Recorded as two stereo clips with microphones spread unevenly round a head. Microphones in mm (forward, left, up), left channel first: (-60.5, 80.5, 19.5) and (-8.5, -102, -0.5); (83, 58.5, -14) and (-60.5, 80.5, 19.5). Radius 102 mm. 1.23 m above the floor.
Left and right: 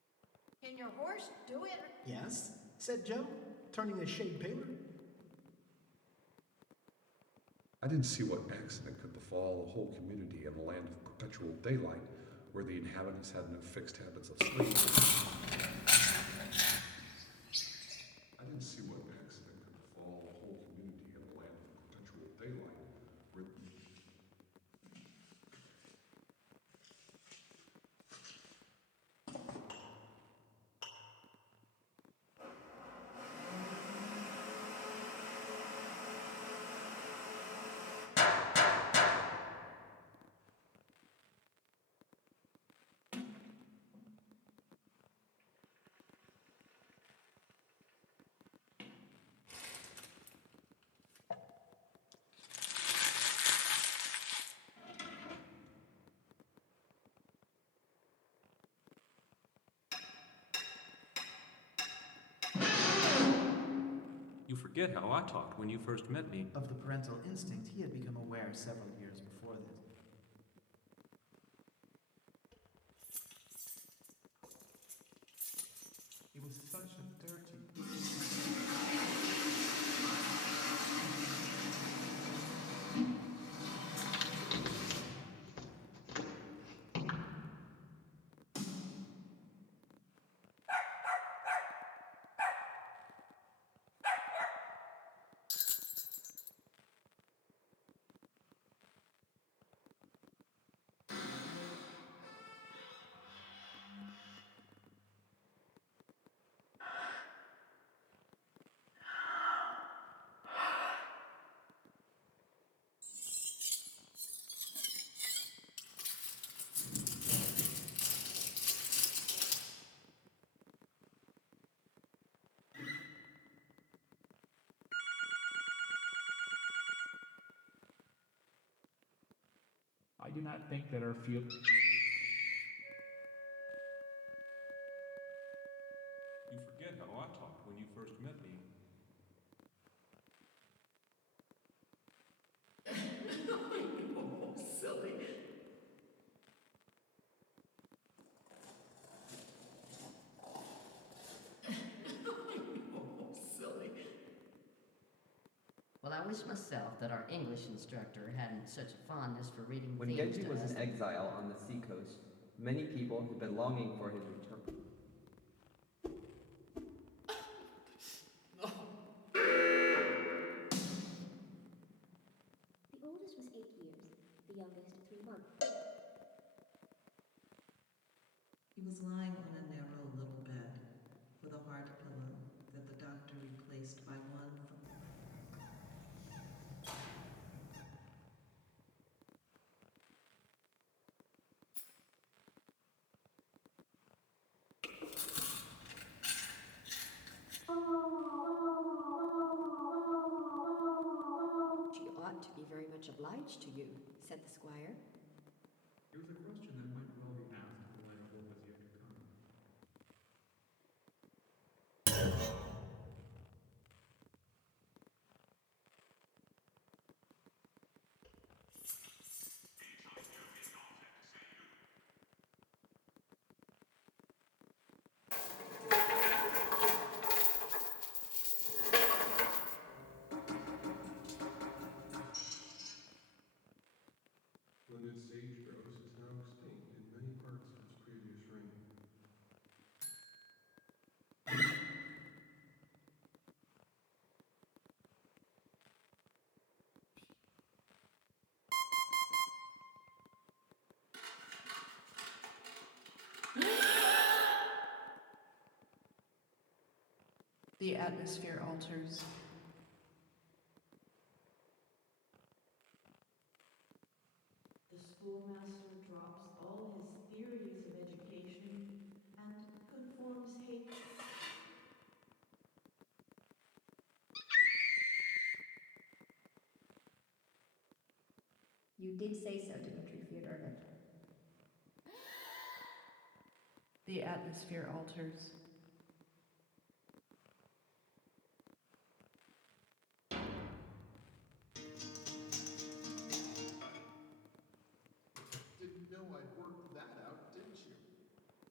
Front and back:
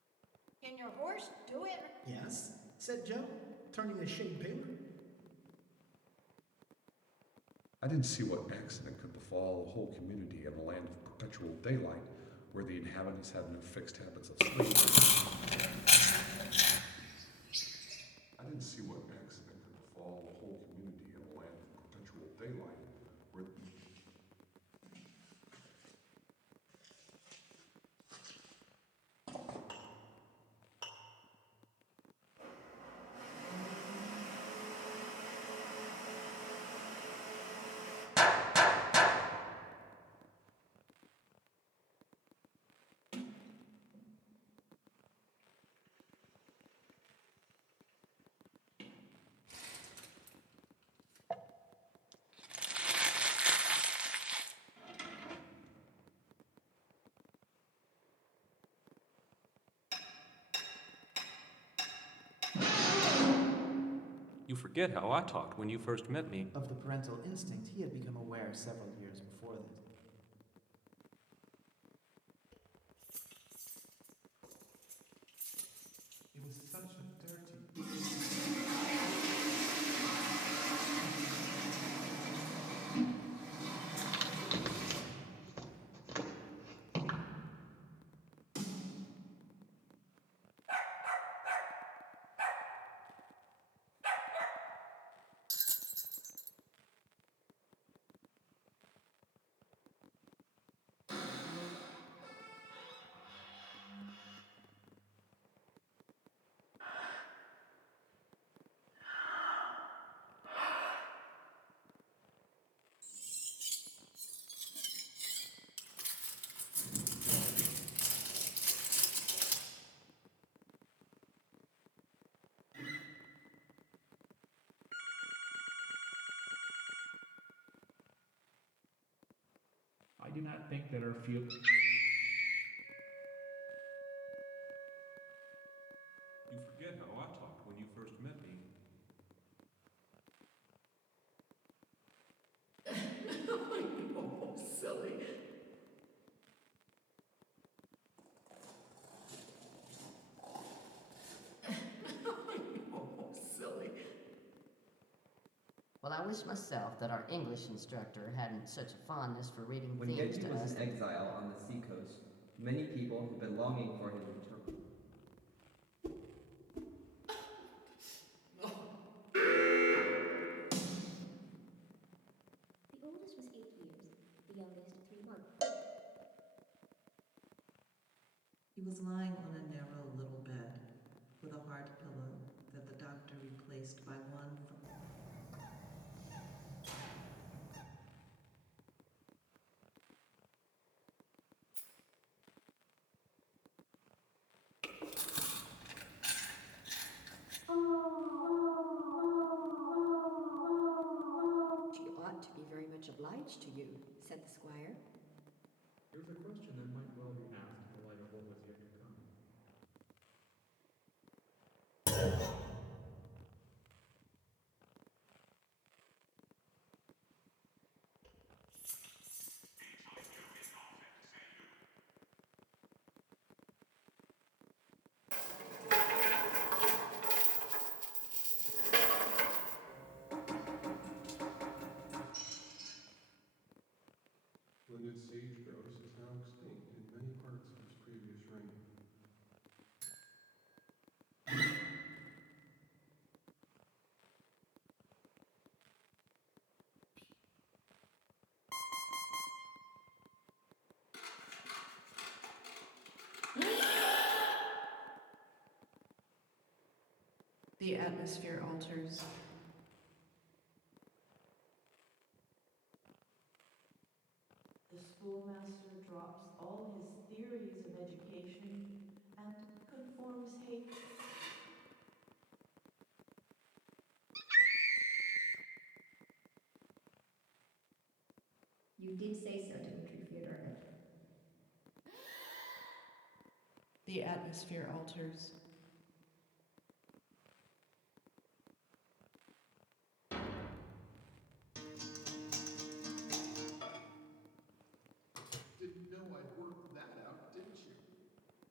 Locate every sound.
0.6 s a woman speaking: 125° left, 1.4 m
2.0 s a man speaking: 170° right, 1.4 m
7.8 s a man speaking: 30° right, 0.5 m
14.4 s chewing: 45° left, 0.7 m
17.0 s a bird: 170° left, 2.5 m
18.4 s a man speaking: 100° left, 3.5 m
23.6 s footsteps: 105° left, 6 m; by 29.6 s 140° left, 2 m
29.7 s a clink: 115° left, 3 m
32.4 s a blender: 150° left, 3.5 m
38.2 s a gunshot: 80° left, 1.2 m
43.1 s a sliding door: 160° right, 0.8 m
49.5 s crumpling: 175° right, 1.7 m
51.3 s crumpling: 90° left, 0.5 m
54.8 s a drawer: 110° left, 0.9 m
59.9 s hammering: 145° left, 3 m
62.5 s a scream: 175° right, 6 m
64.5 s a man speaking: 85° left, 0.6 m
66.5 s a man speaking: 115° left, 1.1 m
72.5 s keys jangling: 165° right, 2 m
76.3 s a man speaking: 170° right, 1.8 m
77.8 s a toilet flushing: 100° left, 5.5 m
84.0 s a crack: 110° left, 1.7 m
88.5 s a snare drum: 160° left, 3.5 m
90.7 s a dog barking: 175° left, 1.9 m
95.5 s a bell: 105° left, 0.5 m
101.1 s a cupboard door: 110° left, 4.5 m
106.8 s breathing: 155° left, 1.0 m
113.0 s cutlery clinking: 155° right, 0.8 m
115.8 s crumpling: 90° left, 2.5 m
122.7 s a guitar: 160° left, 2 m
124.9 s a phone ringing: 150° left, 1.3 m
130.2 s a man speaking: straight behind, 0.6 m
131.5 s a scream: 85° left, 2.5 m
132.8 s a flute: 175° right, 1.7 m
136.5 s a man speaking: 170° left, 1.3 m
142.8 s a giggle: 115° left, 4.5 m
148.2 s footsteps: 95° left, 3 m; by 151.5 s 165° left, 5.5 m
151.6 s a giggle: 100° left, 2.5 m
156.0 s a woman speaking: 55° left, 0.8 m
160.0 s a man speaking: 170° right, 0.9 m
164.7 s a whoosh: 175° right, 1.3 m
167.3 s crying: 165° right, 1.6 m
169.3 s an alarm: 175° left, 3 m
170.7 s a snare drum: 135° left, 1.5 m
172.9 s a woman speaking: 145° left, 2.5 m
175.6 s a cowbell: 115° left, 1.1 m
178.8 s a woman speaking: 95° left, 4 m
184.8 s a bird: 110° left, 3 m
186.8 s a gunshot: 170° right, 3 m
191.7 s a rattle: 100° left, 4 m
194.8 s chewing: 90° left, 1.9 m
197.7 s an alarm: 175° left, 0.8 m
201.9 s a woman speaking: 160° left, 1.2 m
206.1 s a man speaking: 135° left, 4 m
212.1 s a clunk: 85° right, 0.8 m
218.2 s keys jangling: 145° left, 4 m
219.8 s whispering: 100° left, 5 m
225.3 s a rattle: 145° left, 1.0 m
229.9 s dripping: 95° left, 5 m
232.3 s a squeak: 175° left, 5.5 m
234.9 s a man speaking: 120° left, 4 m
240.0 s a buzzer: straight behind, 1.6 m
241.5 s a guitar: 175° right, 1.5 m
247.2 s whispering: 70° left, 1.2 m
248.7 s an alarm clock: 100° right, 1.0 m
251.1 s scissors: 30° right, 0.8 m
253.6 s breathing: 55° right, 0.6 m
257.8 s a woman speaking: 175° left, 1.2 m
259.2 s a gunshot: 105° left, 3 m
264.9 s a woman speaking: 100° left, 3 m
270.9 s dishes clattering: 170° right, 2 m
274.4 s a scream: 95° left, 1.0 m
279.0 s a woman speaking: straight behind, 1.2 m
282.1 s breathing: 145° left, 1.6 m
284.1 s a woman speaking: straight ahead, 0.6 m
290.3 s a thud: 100° right, 0.6 m
291.8 s a guitar: 100° left, 1.6 m
293.8 s a microwave: 55° left, 0.6 m
295.8 s a woman speaking: 170° left, 3 m